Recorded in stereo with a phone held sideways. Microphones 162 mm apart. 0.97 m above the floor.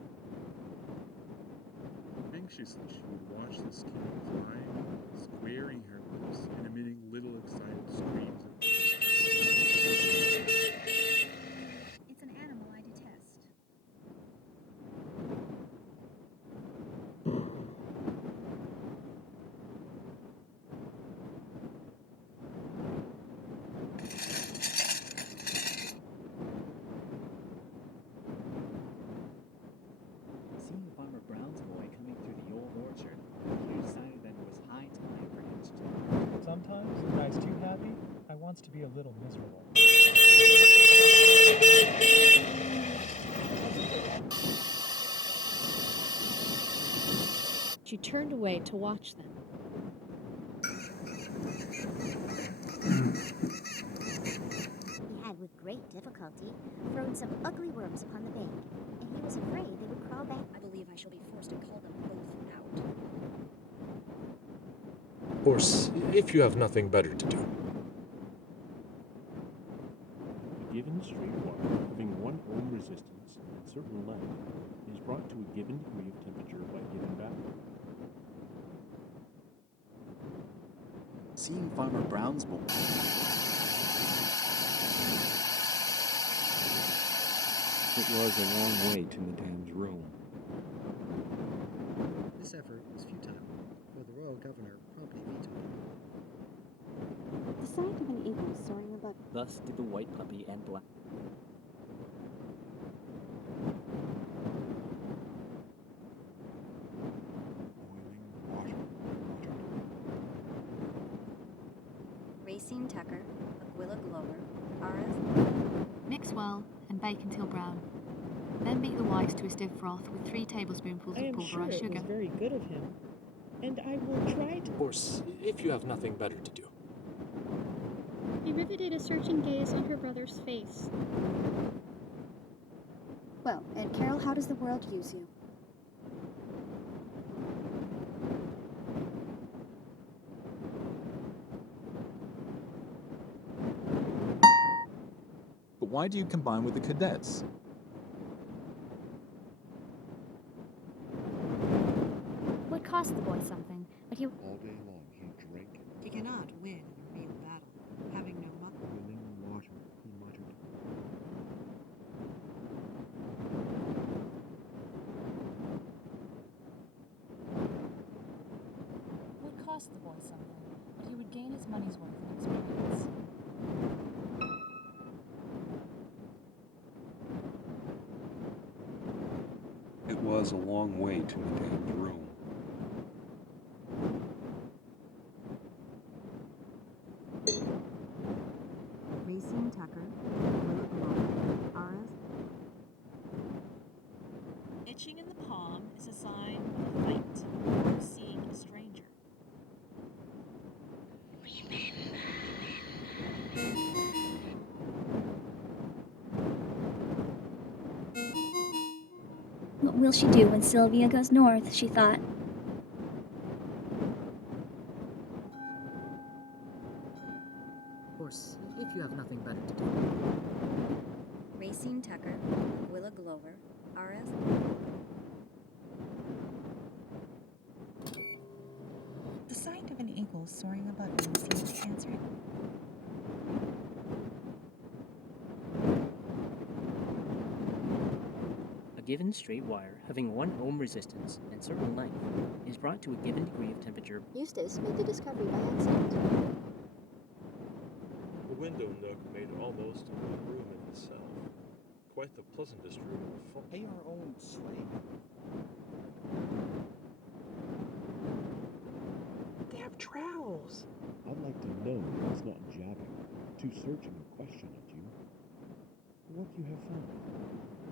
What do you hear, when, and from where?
2.3 s a man speaking: 75° left (ahead or behind)
8.6 s a car horn: 80° left
12.1 s a woman speaking: 80° right
17.2 s an explosion: 40° left (ahead or behind)
24.0 s dishes clattering: 75° left (ahead or behind)
30.6 s a man speaking: 80° left
36.4 s a man speaking: 60° left (ahead or behind)
39.8 s a car horn: 50° left (ahead or behind)
44.3 s a hiss: 25° right (ahead or behind)
47.9 s a woman speaking: 40° right (ahead or behind)
50.6 s a bird: 80° left
55.1 s a woman speaking: 15° left (ahead or behind)
60.5 s a woman speaking: 65° right (ahead or behind)
65.5 s a man speaking: 70° left (ahead or behind)
70.6 s a man speaking: 50° right (ahead or behind)
81.4 s a man speaking: 25° right (ahead or behind)
82.7 s a hiss: 20° left (ahead or behind)
88.0 s a man speaking: 50° right (ahead or behind)
92.4 s a man speaking: 65° right (ahead or behind)
97.6 s a woman speaking: 40° left (ahead or behind)
99.3 s a man speaking: 35° right (ahead or behind)
107.8 s a man speaking: 55° right (ahead or behind)
112.4 s a woman speaking: 5° right (ahead or behind)
116.1 s a woman speaking: 10° left (ahead or behind)
121.2 s a woman speaking: 55° right (ahead or behind)
124.8 s a man speaking: 45° left (ahead or behind)
128.4 s a woman speaking: 40° right (ahead or behind)
133.4 s a woman speaking: 20° left (ahead or behind)
144.4 s a guitar: 25° right (ahead or behind)
145.8 s a man speaking: 20° left (ahead or behind)
152.6 s a woman speaking: 10° right (ahead or behind)
154.4 s a man speaking: 55° right (ahead or behind)
156.0 s a woman speaking: 55° right (ahead or behind)
158.8 s a man speaking: 55° left (ahead or behind)
169.3 s a woman speaking: 30° right (ahead or behind)
174.4 s a piano: 45° right (ahead or behind)
180.1 s a man speaking: 65° left (ahead or behind)
187.5 s a cowbell: 15° right (ahead or behind)
189.2 s a woman speaking: 20° right (ahead or behind)
194.9 s a woman speaking: 50° left (ahead or behind)
201.1 s whispering: 65° left (ahead or behind)
203.6 s a ringtone: 65° left (ahead or behind)
209.8 s a woman speaking: 70° left (ahead or behind)
215.4 s a bell: 35° right (ahead or behind)
218.2 s a man speaking: 20° left (ahead or behind)
221.6 s a woman speaking: 80° right
228.0 s a microwave: 30° left (ahead or behind)
229.5 s a woman speaking: 70° right (ahead or behind)
231.2 s writing: 75° right (ahead or behind)
239.0 s a man speaking: 65° left (ahead or behind)
244.3 s a woman speaking: 25° right (ahead or behind)
248.5 s a man speaking: 80° right
253.7 s a man speaking: 40° left (ahead or behind)
259.7 s a woman speaking: 5° left (ahead or behind)
261.3 s a man speaking: 60° right (ahead or behind)